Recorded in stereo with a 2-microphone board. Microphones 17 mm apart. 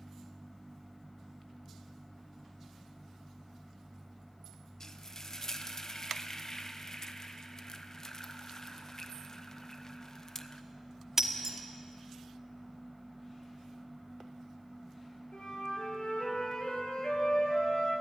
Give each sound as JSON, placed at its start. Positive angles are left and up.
{"t": 4.8, "sound": "frying", "side_deg": 25, "distance_m": 0.9}
{"t": 11.2, "sound": "breaking glass", "side_deg": -35, "distance_m": 1.8}
{"t": 15.3, "sound": "a flute", "side_deg": 75, "distance_m": 5.0}